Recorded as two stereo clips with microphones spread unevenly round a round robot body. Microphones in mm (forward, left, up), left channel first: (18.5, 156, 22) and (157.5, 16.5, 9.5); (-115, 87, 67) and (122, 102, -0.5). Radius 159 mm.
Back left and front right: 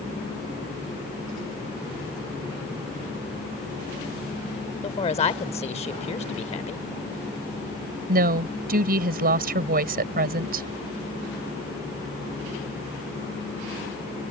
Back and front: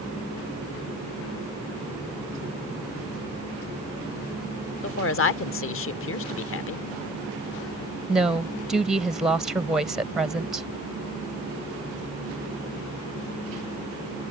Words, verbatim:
So far as I can see, she appears to be happy. No, Duty has lost her voice at present.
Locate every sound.
4.8 s a woman speaking: 175° right
8.1 s a woman speaking: 75° right